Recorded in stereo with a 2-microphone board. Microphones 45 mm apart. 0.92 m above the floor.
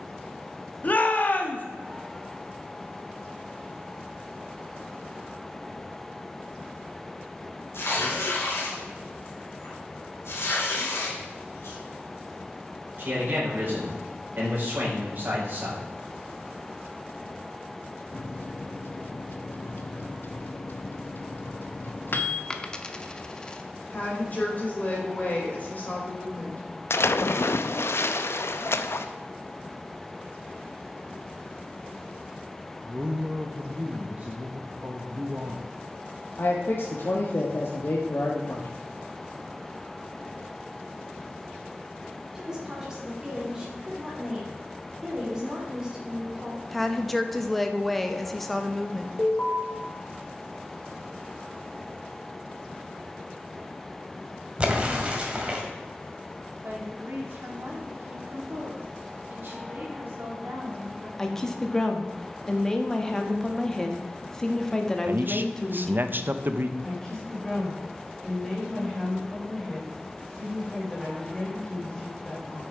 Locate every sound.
0.8 s a shout: 40° left (ahead or behind), 1.3 m
7.7 s tearing paper: 65° left (ahead or behind), 3 m
13.0 s a man speaking: 45° right (ahead or behind), 4.5 m
18.1 s a microwave: 50° left (ahead or behind), 1.0 m
22.5 s a dropped coin: 20° left (ahead or behind), 0.7 m
23.9 s a woman speaking: 40° left (ahead or behind), 3.5 m
26.9 s a splash: 70° left (ahead or behind), 0.5 m
32.8 s a man speaking: 30° right (ahead or behind), 0.9 m
36.4 s a man speaking: 60° left (ahead or behind), 1.3 m
42.4 s a woman speaking: 15° right (ahead or behind), 3 m
46.7 s a woman speaking: 5° left (ahead or behind), 0.9 m
49.2 s an alarm: 25° left (ahead or behind), 1.6 m
54.6 s an explosion: 25° right (ahead or behind), 1.7 m
56.6 s a woman speaking: 55° right (ahead or behind), 3 m
61.2 s a woman speaking: 10° left (ahead or behind), 1.2 m
65.1 s a man speaking: 50° right (ahead or behind), 0.6 m
66.8 s a woman speaking: 10° left (ahead or behind), 3.5 m